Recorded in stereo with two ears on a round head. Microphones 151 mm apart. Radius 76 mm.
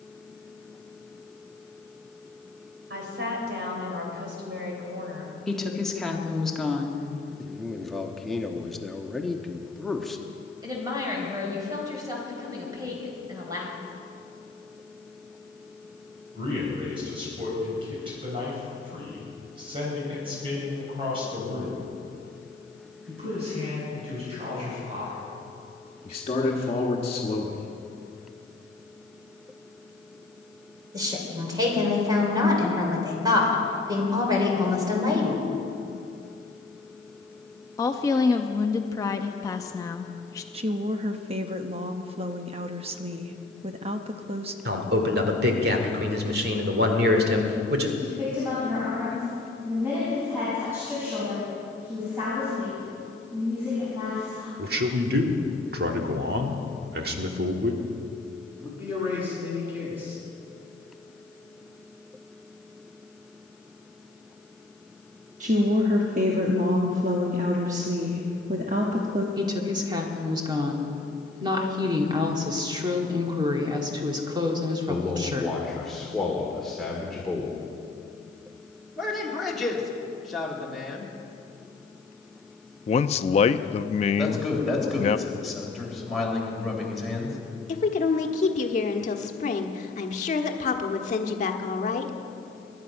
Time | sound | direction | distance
2.9 | a woman speaking | 70° right (ahead or behind) | 4 m
5.5 | a woman speaking | 5° left (ahead or behind) | 1.7 m
7.4 | a man speaking | centre (ahead or behind) | 1.1 m
10.6 | a woman speaking | 20° right (ahead or behind) | 3.5 m
16.4 | a man speaking | 35° right (ahead or behind) | 3.5 m
23.1 | a man speaking | 35° right (ahead or behind) | 7 m
26.1 | a man speaking | 35° left (ahead or behind) | 1.5 m
30.9 | a woman speaking | 25° right (ahead or behind) | 3.5 m
37.8 | a woman speaking | 20° left (ahead or behind) | 0.7 m
40.5 | a woman speaking | 35° right (ahead or behind) | 0.8 m
44.6 | a man speaking | 65° right (ahead or behind) | 1.9 m
48.0 | a woman speaking | 15° right (ahead or behind) | 5 m
54.6 | a man speaking | 65° right (ahead or behind) | 1.6 m
58.6 | a man speaking | 15° right (ahead or behind) | 7.5 m
65.4 | a woman speaking | 45° right (ahead or behind) | 1.2 m
69.4 | a woman speaking | 25° right (ahead or behind) | 1.8 m
74.9 | a man speaking | centre (ahead or behind) | 1.7 m
79.0 | a man speaking | centre (ahead or behind) | 2 m
82.9 | a man speaking | 40° left (ahead or behind) | 0.6 m
84.2 | a man speaking | centre (ahead or behind) | 3.5 m
87.7 | a woman speaking | 45° left (ahead or behind) | 1.3 m